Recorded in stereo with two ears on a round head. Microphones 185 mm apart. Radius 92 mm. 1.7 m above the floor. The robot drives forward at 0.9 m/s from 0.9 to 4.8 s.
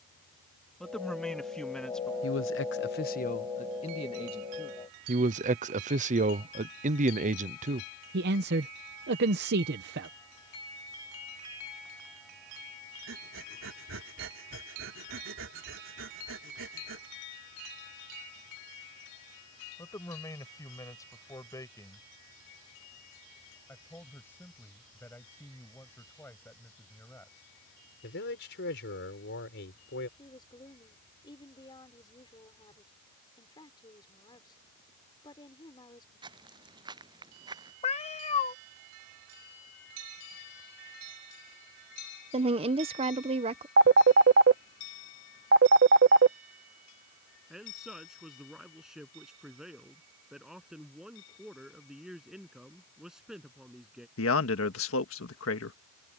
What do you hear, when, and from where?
0.8 s a man speaking: centre (ahead or behind); by 2.1 s 5° left (ahead or behind)
2.2 s a man speaking: 70° left (ahead or behind); by 4.8 s 20° left (ahead or behind)
5.1 s a man speaking: 35° right (ahead or behind)
8.1 s a man speaking: 55° right (ahead or behind)
13.1 s breathing: 70° right (ahead or behind)
19.8 s a man speaking: 15° left (ahead or behind)
23.7 s a man speaking: 10° left (ahead or behind)
28.0 s a man speaking: 60° left (ahead or behind)
30.2 s a woman speaking: 20° left (ahead or behind)
36.2 s footsteps: 25° right (ahead or behind); by 37.7 s 20° right (ahead or behind)
37.8 s a cat meowing: 30° left (ahead or behind)
42.3 s a woman speaking: 30° right (ahead or behind)
43.8 s a phone ringing: 50° right (ahead or behind)
47.5 s a man speaking: 5° right (ahead or behind)
54.2 s a man speaking: 70° left (ahead or behind)